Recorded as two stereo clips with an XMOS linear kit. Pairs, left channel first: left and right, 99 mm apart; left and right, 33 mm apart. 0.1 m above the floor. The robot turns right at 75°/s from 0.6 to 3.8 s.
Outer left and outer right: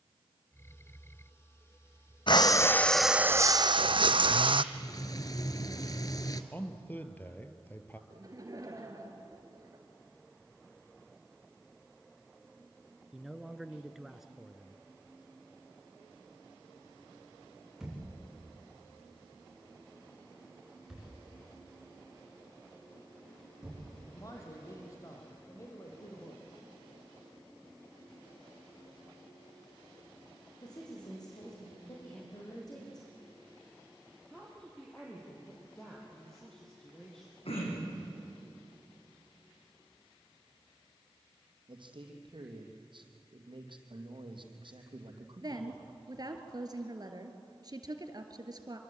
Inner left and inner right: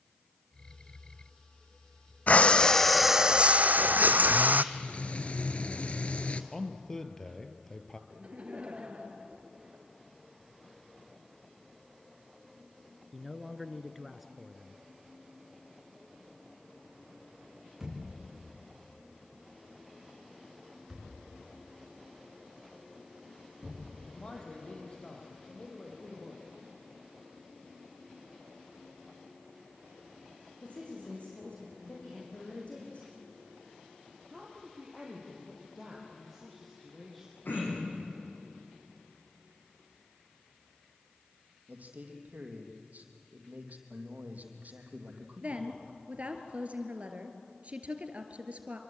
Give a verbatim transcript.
On the third day, they passed. He no longer needed to ask for them. The citizens voted for the Emperor edict. How could it be anything but damn in such a situation? Let's take it periods. It makes a noise exactly like a coupon. Then, without closing her letter, she took it up to the squat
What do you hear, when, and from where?
2.3 s breathing: 125° left, 0.9 m; by 4.6 s 120° right, 0.9 m
4.7 s frying: 40° left (ahead or behind), 1.4 m
6.5 s a man speaking: 20° left (ahead or behind), 1.9 m
8.1 s laughter: 40° right (ahead or behind), 1.8 m
13.1 s a man speaking: 5° right (ahead or behind), 1.1 m
17.8 s a thud: 5° right (ahead or behind), 8 m
24.1 s a man speaking: 30° left (ahead or behind), 4 m
30.6 s a woman speaking: 40° left (ahead or behind), 6 m
34.3 s a woman speaking: 5° left (ahead or behind), 4 m
37.5 s throat clearing: 75° left (ahead or behind), 6.5 m
41.7 s a man speaking: 55° right (ahead or behind), 3.5 m
45.4 s a woman speaking: 45° right (ahead or behind), 2 m